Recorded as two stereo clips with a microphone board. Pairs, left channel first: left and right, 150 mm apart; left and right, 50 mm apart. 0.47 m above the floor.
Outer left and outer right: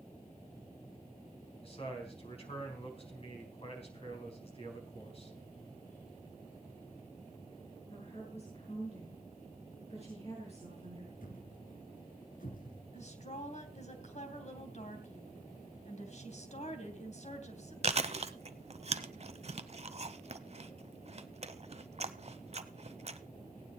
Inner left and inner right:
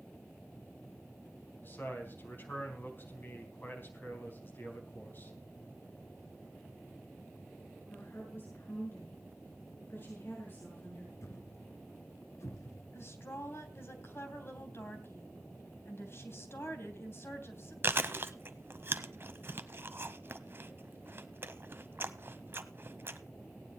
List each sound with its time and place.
1.6 s a man speaking: 40° left (ahead or behind), 4 m
7.9 s a woman speaking: 45° left (ahead or behind), 6.5 m
11.2 s a thud: 65° left (ahead or behind), 2 m
12.9 s a woman speaking: 55° left (ahead or behind), 3 m
17.8 s chewing: 45° right (ahead or behind), 0.7 m